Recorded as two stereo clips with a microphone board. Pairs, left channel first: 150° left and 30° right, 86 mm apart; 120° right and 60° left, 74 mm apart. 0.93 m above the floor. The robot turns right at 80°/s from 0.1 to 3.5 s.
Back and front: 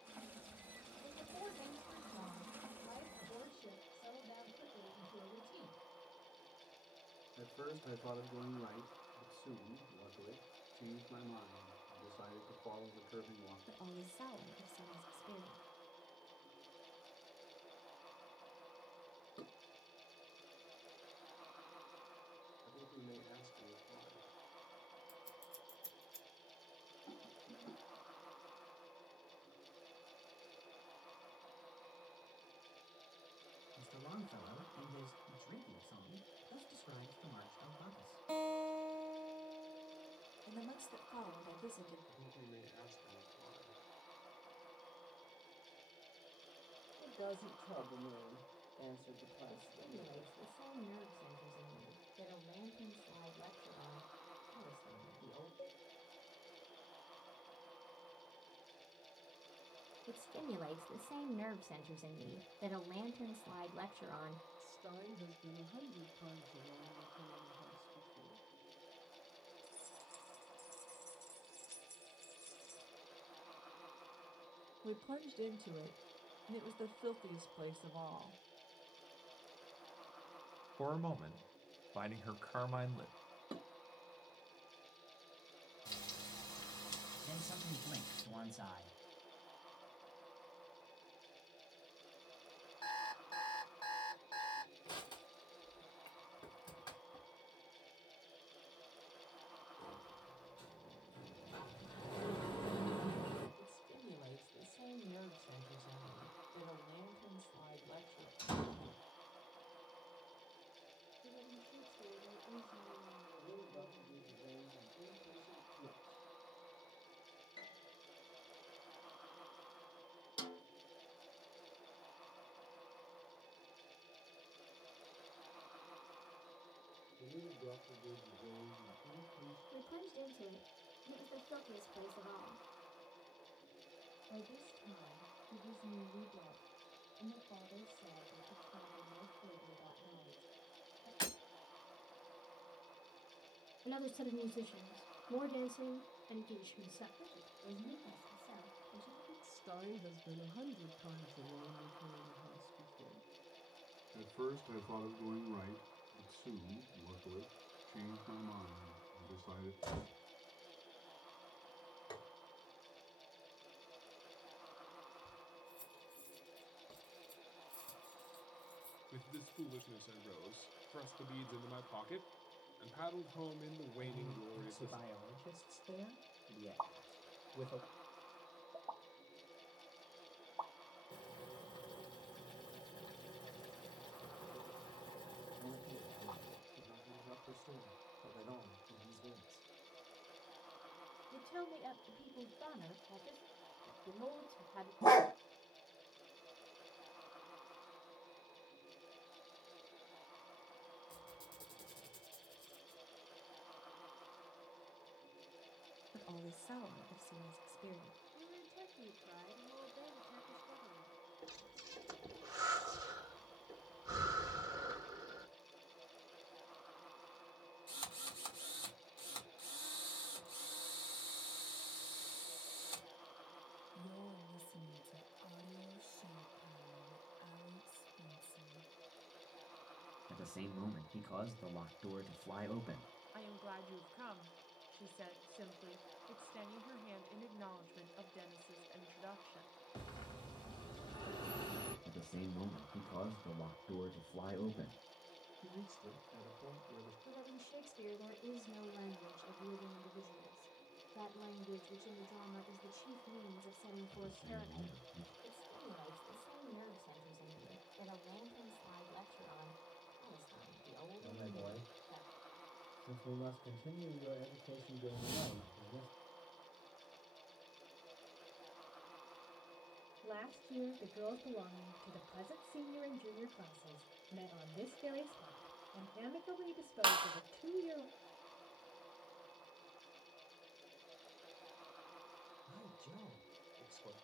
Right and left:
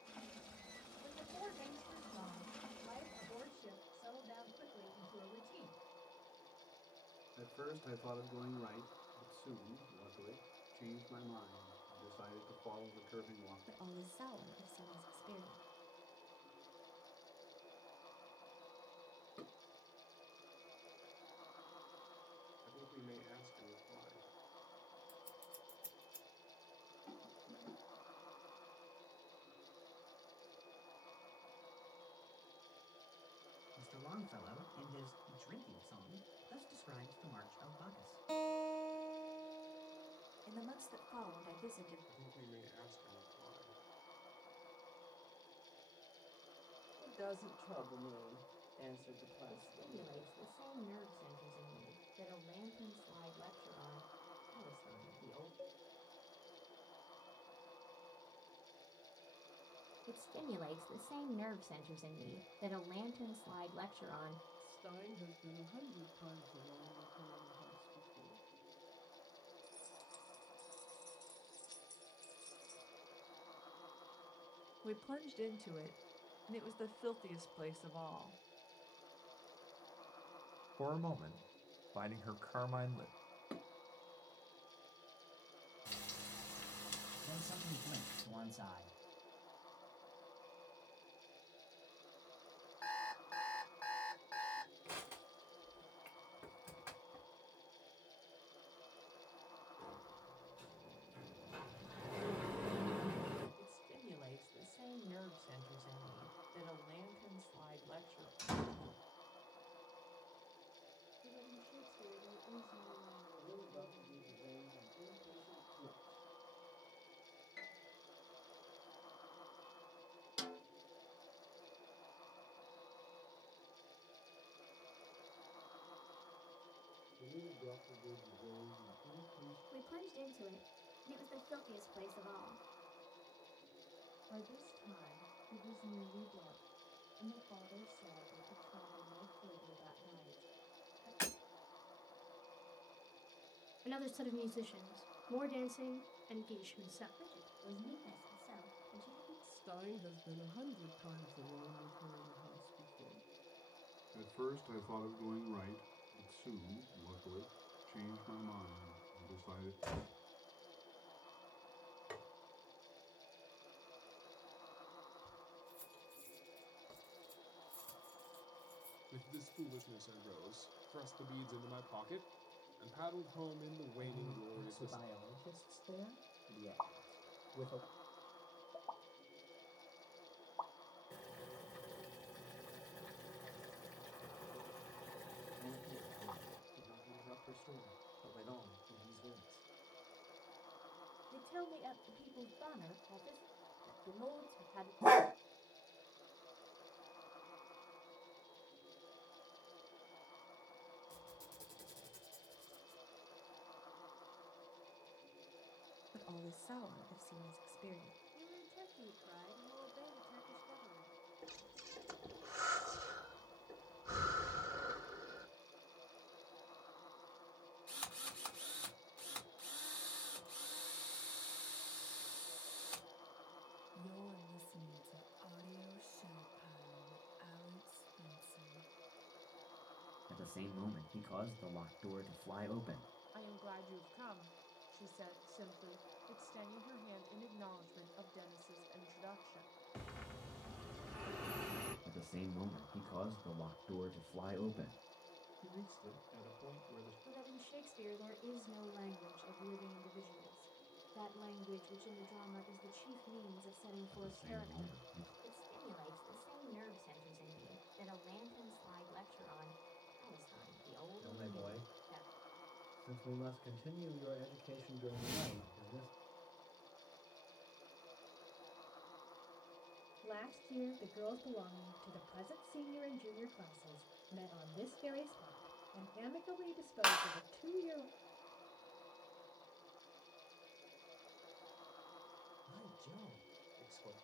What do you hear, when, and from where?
1.0 s a woman speaking: 35° right, 3 m; by 5.8 s 160° left, 3 m
7.4 s a man speaking: 175° left, 1.8 m
13.7 s a woman speaking: 100° left, 0.7 m
19.4 s dishes clattering: 170° left, 2.5 m
22.6 s a man speaking: 130° left, 1.7 m
25.1 s scissors: 115° left, 1.3 m
27.1 s a rattle: 170° left, 2 m
33.8 s a man speaking: 140° left, 3.5 m
38.3 s a guitar: 55° right, 0.7 m
40.5 s a woman speaking: 130° left, 1.7 m
42.1 s a man speaking: 170° right, 0.9 m
47.0 s a woman speaking: 150° left, 3.5 m
49.5 s a woman speaking: 125° left, 1.5 m
55.6 s a cowbell: 170° left, 0.5 m
60.1 s a woman speaking: 40° left, 0.6 m
64.6 s a woman speaking: 5° right, 0.7 m
69.6 s keys jangling: 155° right, 0.5 m
74.8 s a woman speaking: 35° right, 0.5 m
80.8 s a man speaking: 50° left, 0.5 m
83.5 s dishes clattering: 10° right, 0.9 m
85.8 s frying: straight behind, 1.7 m
87.2 s a man speaking: 50° left, 1.0 m
92.8 s an alarm clock: 170° left, 1.0 m
94.8 s crushing: 120° left, 1.5 m
99.8 s a sliding door: 135° left, 1.5 m
103.6 s a woman speaking: 140° left, 3 m
108.4 s a door slam: 145° left, 3 m
111.2 s a woman speaking: 175° left, 1.9 m
113.4 s a man speaking: 135° left, 2.5 m
117.6 s a piano: 155° left, 1.3 m
120.4 s a snare drum: 140° left, 3.5 m
127.2 s a man speaking: 165° right, 1.0 m
129.7 s a woman speaking: 150° left, 2 m
134.3 s a woman speaking: 160° left, 2.5 m
141.2 s breaking glass: straight behind, 1.6 m
143.8 s a woman speaking: 150° left, 0.8 m
147.2 s a woman speaking: 145° left, 2.5 m
149.4 s a woman speaking: 5° left, 0.5 m
154.1 s a man speaking: straight ahead, 1.2 m
159.8 s a gunshot: 165° left, 2 m
162.1 s tapping: 130° left, 0.8 m
165.2 s keys jangling: 170° left, 2.5 m
169.1 s a man speaking: 80° left, 0.6 m
174.0 s a man speaking: 115° right, 0.9 m
176.8 s a pop: 75° right, 0.6 m
181.1 s boiling: 145° left, 3.5 m
185.6 s a man speaking: 50° right, 1.0 m
191.3 s a woman speaking: 90° left, 0.9 m
195.0 s a dog barking: 120° left, 1.3 m
201.1 s a squeak: 140° left, 3 m
206.1 s a woman speaking: 160° right, 0.6 m
208.3 s a woman speaking: 15° left, 0.7 m
211.4 s breathing: 15° left, 0.8 m
217.9 s a drill: 165° left, 1.5 m
223.9 s a woman speaking: 165° left, 3 m
230.3 s a man speaking: 40° left, 0.7 m
233.3 s a woman speaking: 35° left, 0.5 m
239.9 s breathing: 160° left, 2.5 m
242.1 s a man speaking: 150° left, 0.6 m
245.6 s a man speaking: 60° right, 1.4 m
247.2 s a woman speaking: 175° right, 1.2 m
254.1 s a man speaking: 160° left, 3 m
255.4 s a woman speaking: 160° left, 2.5 m
261.2 s a man speaking: 140° left, 3.5 m
265.1 s a whoosh: 135° left, 1.3 m
270.2 s a woman speaking: 75° right, 1.0 m
277.0 s a clap: 15° right, 0.5 m
282.7 s a man speaking: 40° left, 0.8 m